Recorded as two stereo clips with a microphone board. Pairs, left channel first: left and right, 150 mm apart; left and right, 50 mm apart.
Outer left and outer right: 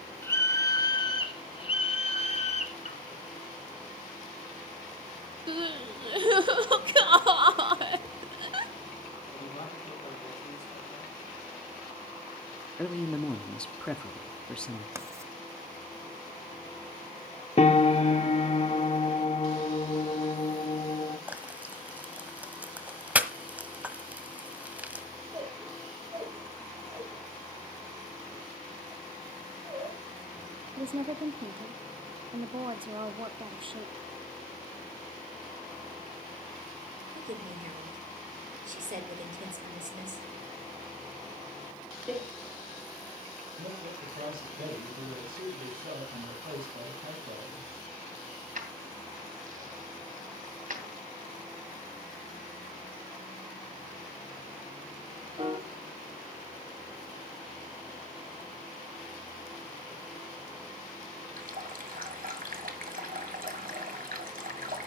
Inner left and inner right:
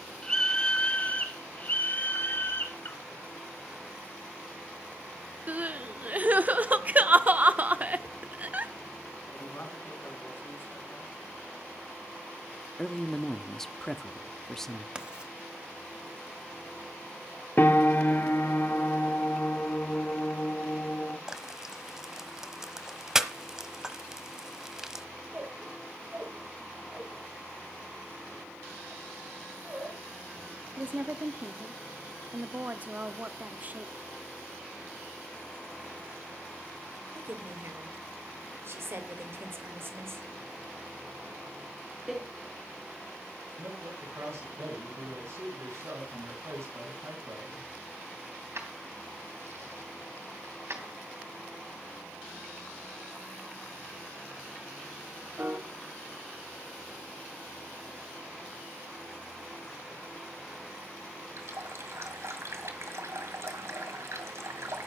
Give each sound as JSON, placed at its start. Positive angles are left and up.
{"t": 0.2, "sound": "a scream", "side_deg": 15, "distance_m": 2.0}
{"t": 5.5, "sound": "crying", "side_deg": -35, "distance_m": 0.7}
{"t": 9.3, "sound": "a man speaking", "side_deg": 50, "distance_m": 4.0}
{"t": 12.8, "sound": "a man speaking", "side_deg": 5, "distance_m": 0.7}
{"t": 14.9, "sound": "writing", "side_deg": -20, "distance_m": 1.2}
{"t": 17.6, "sound": "a piano", "side_deg": 45, "distance_m": 0.9}
{"t": 21.3, "sound": "frying", "side_deg": -10, "distance_m": 1.1}
{"t": 25.3, "sound": "a squeak", "side_deg": -30, "distance_m": 4.5}
{"t": 30.8, "sound": "a woman speaking", "side_deg": -35, "distance_m": 0.8}
{"t": 37.1, "sound": "a woman speaking", "side_deg": -55, "distance_m": 2.5}
{"t": 42.1, "sound": "a door slam", "side_deg": -5, "distance_m": 4.5}
{"t": 43.5, "sound": "a man speaking", "side_deg": -75, "distance_m": 8.5}
{"t": 48.5, "sound": "keys jangling", "side_deg": -60, "distance_m": 2.5}
{"t": 55.4, "sound": "a piano", "side_deg": -45, "distance_m": 3.0}
{"t": 61.4, "sound": "a running tap", "side_deg": -70, "distance_m": 2.0}